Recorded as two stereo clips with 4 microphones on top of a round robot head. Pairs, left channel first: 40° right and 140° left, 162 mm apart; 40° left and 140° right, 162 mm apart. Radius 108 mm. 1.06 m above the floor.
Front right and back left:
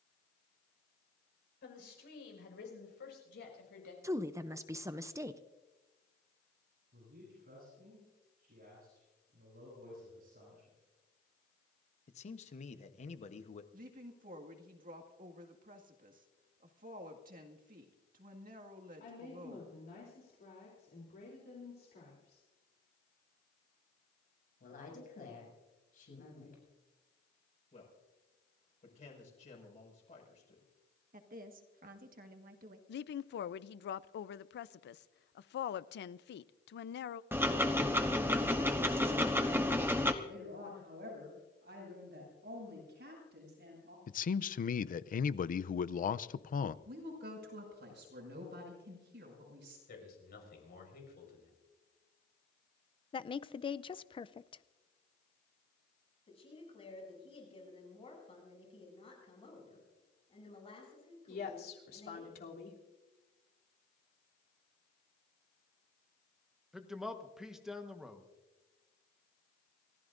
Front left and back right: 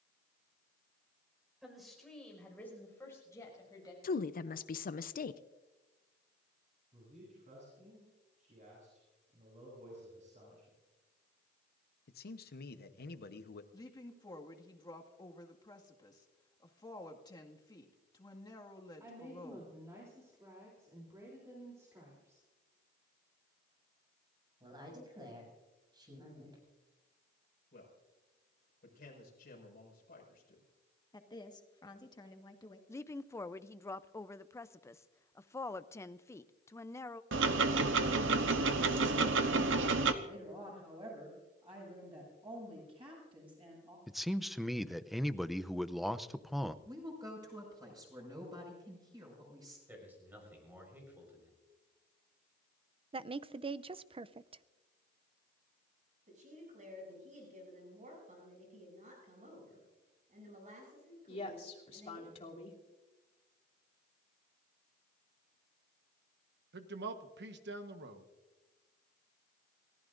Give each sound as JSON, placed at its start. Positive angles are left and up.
{"t": 1.6, "sound": "a woman speaking", "azimuth_deg": -55, "distance_m": 5.0}
{"t": 4.0, "sound": "a woman speaking", "azimuth_deg": 70, "distance_m": 0.6}
{"t": 6.9, "sound": "a man speaking", "azimuth_deg": 175, "distance_m": 9.5}
{"t": 12.1, "sound": "a man speaking", "azimuth_deg": 10, "distance_m": 1.0}
{"t": 13.7, "sound": "a woman speaking", "azimuth_deg": 105, "distance_m": 2.0}
{"t": 19.0, "sound": "a woman speaking", "azimuth_deg": -70, "distance_m": 3.5}
{"t": 24.6, "sound": "a woman speaking", "azimuth_deg": -75, "distance_m": 7.0}
{"t": 27.7, "sound": "a man speaking", "azimuth_deg": 10, "distance_m": 5.5}
{"t": 31.1, "sound": "a woman speaking", "azimuth_deg": 105, "distance_m": 1.5}
{"t": 32.9, "sound": "a woman speaking", "azimuth_deg": -35, "distance_m": 0.5}
{"t": 37.3, "sound": "ticking", "azimuth_deg": -140, "distance_m": 0.9}
{"t": 40.2, "sound": "a woman speaking", "azimuth_deg": 160, "distance_m": 9.0}
{"t": 44.1, "sound": "a man speaking", "azimuth_deg": -50, "distance_m": 0.6}
{"t": 46.9, "sound": "a woman speaking", "azimuth_deg": 150, "distance_m": 6.0}
{"t": 49.9, "sound": "a man speaking", "azimuth_deg": -60, "distance_m": 5.0}
{"t": 53.1, "sound": "a woman speaking", "azimuth_deg": -90, "distance_m": 0.5}
{"t": 56.3, "sound": "a woman speaking", "azimuth_deg": -95, "distance_m": 7.5}
{"t": 61.3, "sound": "a woman speaking", "azimuth_deg": -10, "distance_m": 3.0}
{"t": 66.7, "sound": "a man speaking", "azimuth_deg": -130, "distance_m": 1.3}